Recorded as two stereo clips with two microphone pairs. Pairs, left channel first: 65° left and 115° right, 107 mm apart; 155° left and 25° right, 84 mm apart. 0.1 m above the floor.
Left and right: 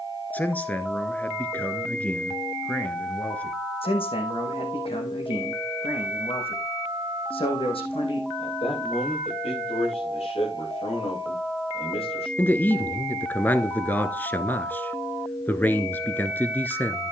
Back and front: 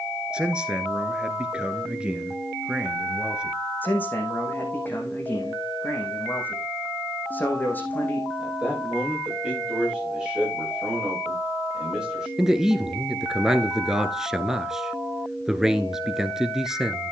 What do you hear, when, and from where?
0.3 s a man speaking: 30° left, 1.3 m
3.8 s a man speaking: 90° left, 4 m
8.4 s a man speaking: 55° left, 9 m
12.4 s a man speaking: 50° left, 1.1 m